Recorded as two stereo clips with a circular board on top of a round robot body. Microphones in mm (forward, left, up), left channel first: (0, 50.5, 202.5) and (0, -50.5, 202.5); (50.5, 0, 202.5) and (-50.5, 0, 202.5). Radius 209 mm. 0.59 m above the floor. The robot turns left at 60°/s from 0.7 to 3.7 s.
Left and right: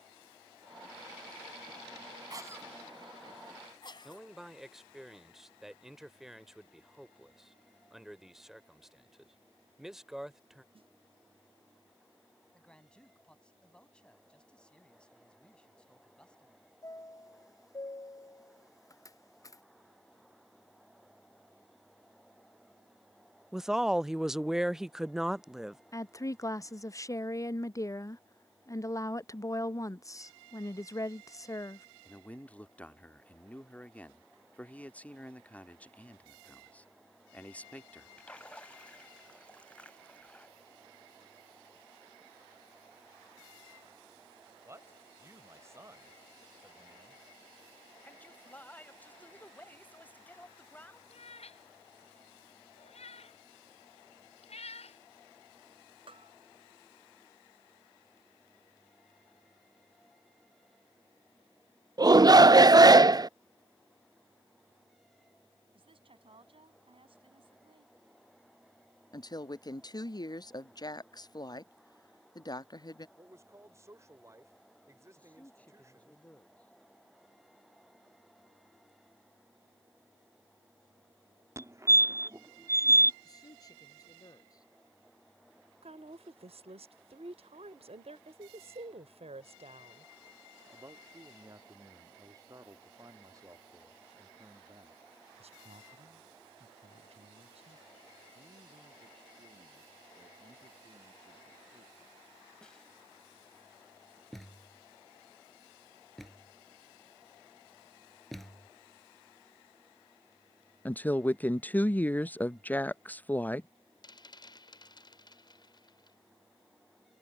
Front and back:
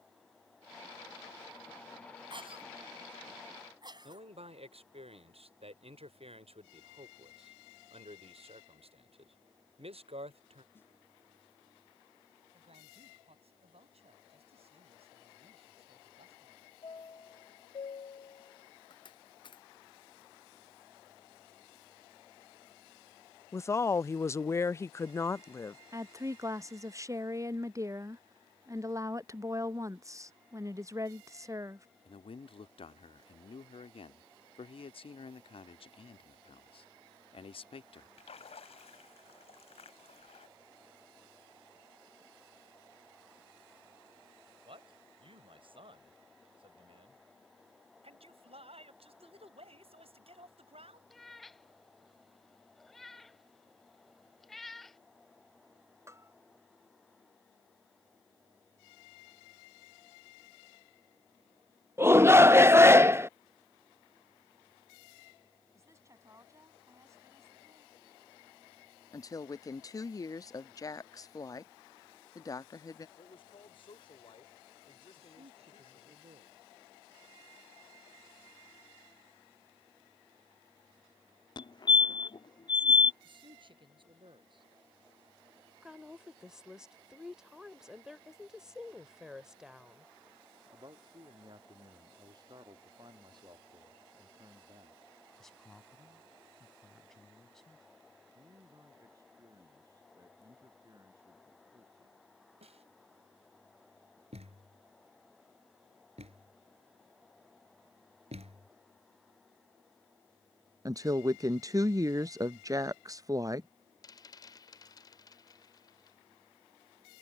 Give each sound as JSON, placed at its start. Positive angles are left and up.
{"t": 2.3, "sound": "a cough", "azimuth_deg": -140}
{"t": 4.0, "sound": "a man speaking", "azimuth_deg": -175}
{"t": 10.7, "sound": "a snare drum", "azimuth_deg": -70}
{"t": 12.5, "sound": "a man speaking", "azimuth_deg": 170}
{"t": 16.8, "sound": "a chime", "azimuth_deg": 35}
{"t": 23.5, "sound": "a woman speaking", "azimuth_deg": -10}
{"t": 25.9, "sound": "a woman speaking", "azimuth_deg": 135}
{"t": 32.0, "sound": "a man speaking", "azimuth_deg": 15}
{"t": 38.2, "sound": "a splash", "azimuth_deg": 15}
{"t": 44.6, "sound": "a man speaking", "azimuth_deg": -150}
{"t": 48.0, "sound": "a man speaking", "azimuth_deg": 165}
{"t": 51.1, "sound": "a cat meowing", "azimuth_deg": 90}
{"t": 56.1, "sound": "a bell", "azimuth_deg": -120}
{"t": 62.0, "sound": "a shout", "azimuth_deg": -125}
{"t": 65.7, "sound": "a woman speaking", "azimuth_deg": -120}
{"t": 69.1, "sound": "a woman speaking", "azimuth_deg": 50}
{"t": 73.2, "sound": "a man speaking", "azimuth_deg": -30}
{"t": 75.2, "sound": "a man speaking", "azimuth_deg": 165}
{"t": 81.6, "sound": "a fire alarm", "azimuth_deg": -35}
{"t": 83.2, "sound": "a man speaking", "azimuth_deg": 145}
{"t": 85.8, "sound": "a woman speaking", "azimuth_deg": -95}
{"t": 90.7, "sound": "a man speaking", "azimuth_deg": -140}
{"t": 95.4, "sound": "a man speaking", "azimuth_deg": -85}
{"t": 98.3, "sound": "a man speaking", "azimuth_deg": -125}
{"t": 102.6, "sound": "a snare drum", "azimuth_deg": 175}
{"t": 104.3, "sound": "a thud", "azimuth_deg": 180}
{"t": 110.8, "sound": "a woman speaking", "azimuth_deg": 155}
{"t": 114.0, "sound": "a rattle", "azimuth_deg": 50}